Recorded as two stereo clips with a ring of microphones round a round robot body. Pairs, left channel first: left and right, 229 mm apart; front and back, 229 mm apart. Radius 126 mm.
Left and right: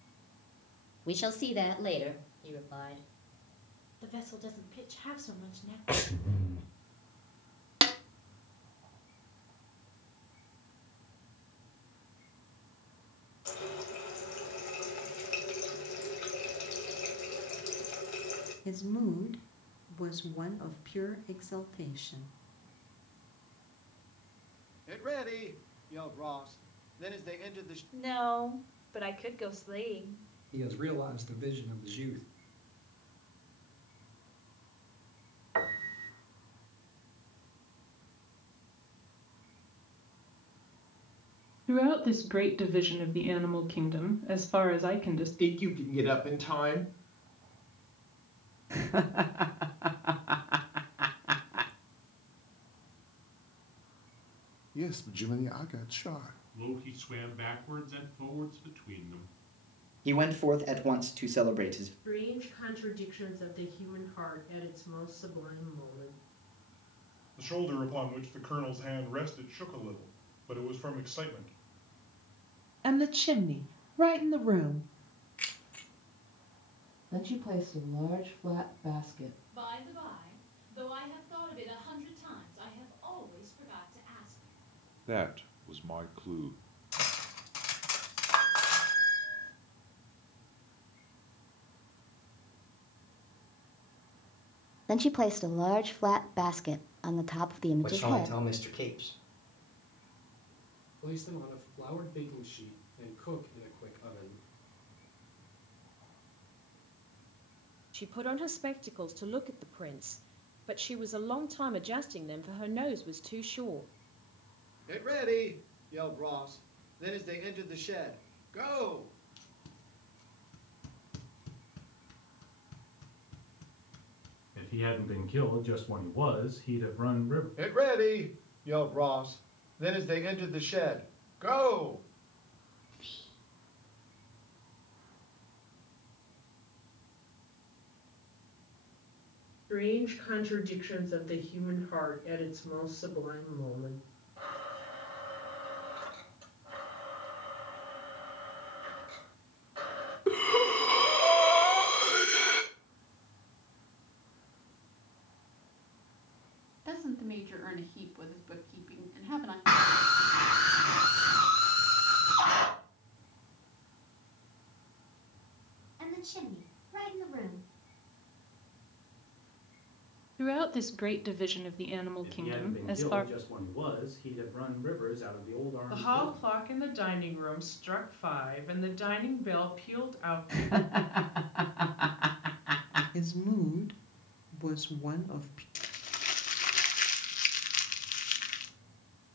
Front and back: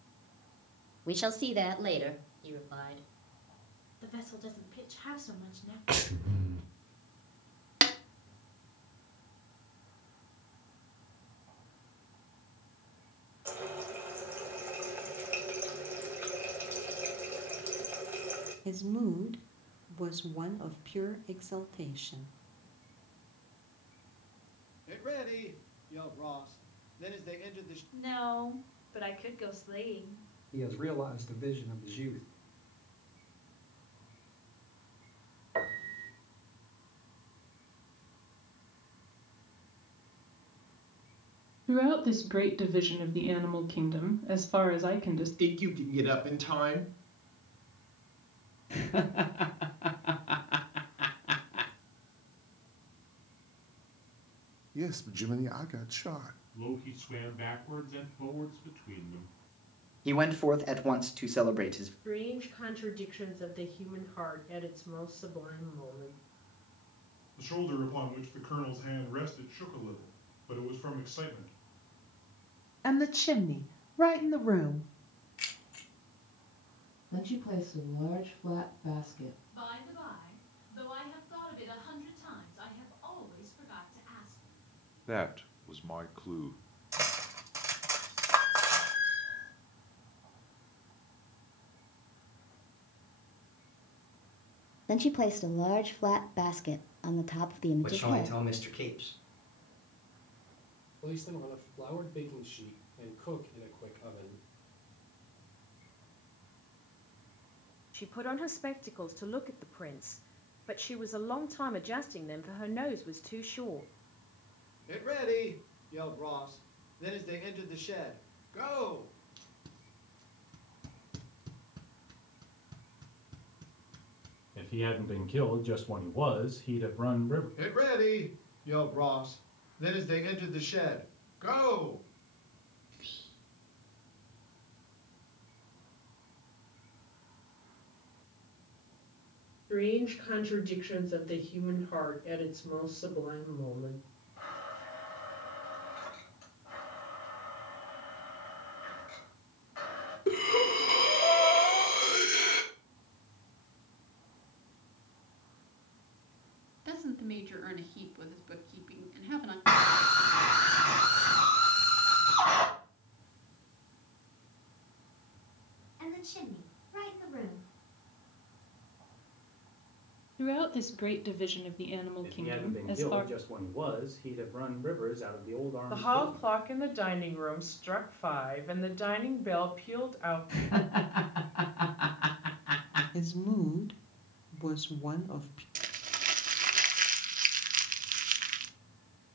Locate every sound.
1.1 s a woman speaking: 60° left, 0.8 m; by 3.0 s 155° left, 3 m
4.0 s a woman speaking: 30° left, 4 m
5.9 s breathing: 170° left, 1.2 m
7.8 s a snare drum: 145° right, 0.8 m
13.4 s a running tap: 100° left, 1.9 m
18.6 s a woman speaking: 120° left, 1.3 m
24.9 s a man speaking: 5° left, 1.4 m
27.9 s a woman speaking: straight ahead, 2.0 m
30.5 s a man speaking: 80° right, 1.7 m
35.5 s a piano: 110° right, 0.7 m
41.7 s a woman speaking: 155° right, 1.3 m
45.4 s a woman speaking: 175° left, 2 m
48.7 s laughter: 25° right, 1.0 m
54.8 s a man speaking: 125° left, 0.7 m
56.5 s a man speaking: 50° right, 4.5 m
60.0 s a man speaking: 95° right, 1.1 m
62.0 s a woman speaking: 85° left, 3.5 m
67.4 s a man speaking: 5° right, 2.5 m
72.8 s a woman speaking: 60° right, 0.8 m
75.4 s keys jangling: 5° left, 1.2 m
77.1 s a woman speaking: 15° right, 6.5 m
79.5 s a woman speaking: 35° right, 3.5 m
85.1 s a man speaking: 85° right, 0.7 m
86.9 s cutlery clinking: 100° left, 1.3 m
88.3 s a squeak: 40° right, 0.6 m
94.9 s a woman speaking: 5° left, 0.7 m
97.8 s a man speaking: 20° left, 3.5 m
101.0 s a man speaking: 60° left, 3 m
107.9 s a man speaking: 70° right, 0.7 m
114.9 s a man speaking: 55° right, 1.6 m
119.4 s tape being pulled: 110° left, 1.4 m
124.5 s a man speaking: 70° left, 3.5 m
127.6 s a man speaking: 10° right, 2.5 m
132.9 s whispering: 175° left, 1.5 m
139.7 s a woman speaking: 50° left, 2 m
144.4 s a blender: 25° right, 6.5 m
150.3 s breathing: 10° left, 1.4 m
156.8 s a woman speaking: 165° right, 1.6 m
159.7 s a scream: 80° left, 3 m
166.0 s a woman speaking: 20° right, 7 m
170.4 s a woman speaking: 5° left, 1.1 m
172.2 s a man speaking: 110° left, 1.7 m
175.9 s a woman speaking: 80° left, 2 m
180.5 s laughter: straight ahead, 5.5 m
183.1 s a woman speaking: 55° left, 1.1 m
185.8 s crumpling: 135° left, 0.6 m